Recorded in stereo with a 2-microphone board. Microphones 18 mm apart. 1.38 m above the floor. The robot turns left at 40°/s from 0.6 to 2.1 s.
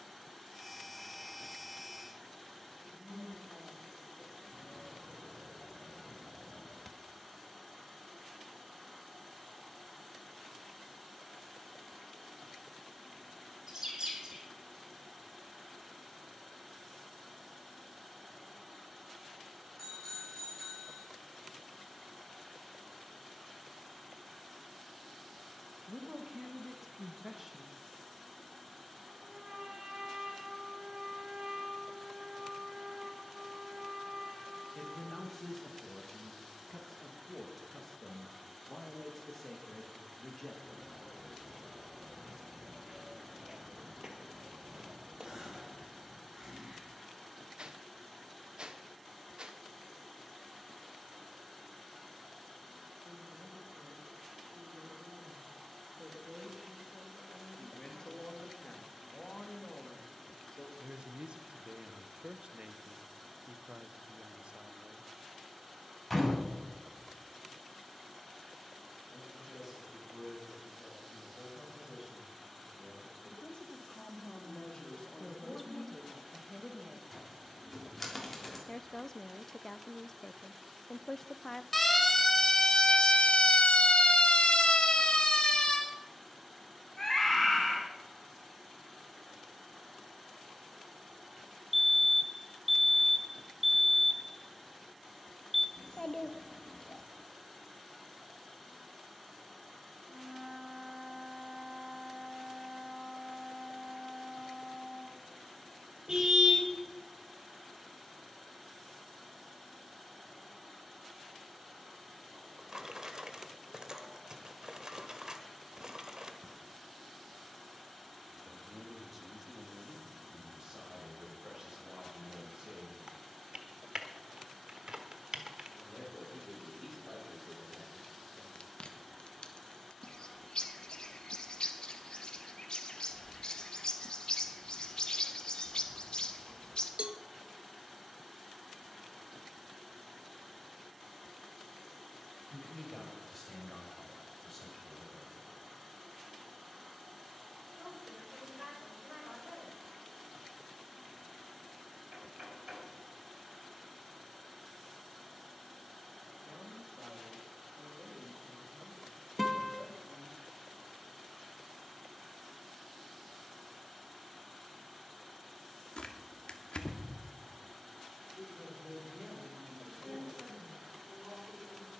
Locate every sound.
2.8 s a woman speaking: 5° right (ahead or behind), 9.5 m
4.5 s footsteps: 45° left (ahead or behind), 3 m; by 6.8 s 60° left (ahead or behind), 3.5 m
6.8 s a thud: 5° left (ahead or behind), 0.8 m
13.7 s a bird: 40° right (ahead or behind), 4.5 m
19.8 s a bicycle bell: 10° left (ahead or behind), 7.5 m
25.9 s a woman speaking: 15° right (ahead or behind), 1.2 m
29.1 s a trumpet: 70° right (ahead or behind), 4.5 m
34.8 s a man speaking: 5° left (ahead or behind), 1.7 m
40.6 s footsteps: centre (ahead or behind), 2.5 m; by 46.2 s 45° right (ahead or behind), 2.5 m
45.2 s a gasp: 35° right (ahead or behind), 3 m
47.6 s a whoosh: 55° right (ahead or behind), 1.0 m
53.0 s a woman speaking: 65° right (ahead or behind), 2 m
57.6 s a man speaking: 35° left (ahead or behind), 2 m
60.8 s a man speaking: 70° right (ahead or behind), 1.0 m
66.1 s a door slam: 5° left (ahead or behind), 7.5 m
69.1 s a man speaking: 15° right (ahead or behind), 9 m
73.2 s a woman speaking: 50° left (ahead or behind), 3 m
75.2 s a woman speaking: centre (ahead or behind), 1.8 m
77.1 s a cupboard door: 10° left (ahead or behind), 3.5 m
78.7 s a woman speaking: 25° left (ahead or behind), 0.5 m
81.7 s a siren: 10° left (ahead or behind), 2 m; by 85.8 s 50° left (ahead or behind), 2.5 m
87.0 s a scream: 30° left (ahead or behind), 4.5 m
91.7 s a fire alarm: 5° right (ahead or behind), 0.9 m
95.8 s a child speaking: 50° left (ahead or behind), 0.9 m
100.1 s a flute: 10° right (ahead or behind), 1.9 m
106.1 s a car horn: 35° right (ahead or behind), 3.5 m
112.3 s a drawer: 40° right (ahead or behind), 1.3 m
116.4 s breathing: 50° right (ahead or behind), 3.5 m
118.3 s a man speaking: 5° right (ahead or behind), 3 m
120.2 s a man speaking: 35° right (ahead or behind), 6.5 m
123.1 s typing on a keyboard: 45° right (ahead or behind), 1.3 m
125.8 s a man speaking: centre (ahead or behind), 5 m
128.6 s chewing: 65° left (ahead or behind), 1.3 m
130.0 s a bird: 50° left (ahead or behind), 1.0 m
137.0 s a cowbell: 75° right (ahead or behind), 0.8 m
142.5 s a man speaking: centre (ahead or behind), 6 m
147.7 s a woman speaking: 30° right (ahead or behind), 5 m
152.1 s knocking: 60° right (ahead or behind), 4.5 m
156.4 s a man speaking: 25° right (ahead or behind), 3 m
159.4 s a guitar: 5° right (ahead or behind), 1.7 m
166.0 s tearing paper: 65° left (ahead or behind), 1.5 m
168.4 s a woman speaking: 10° right (ahead or behind), 4.5 m
169.8 s a woman speaking: 50° right (ahead or behind), 4.5 m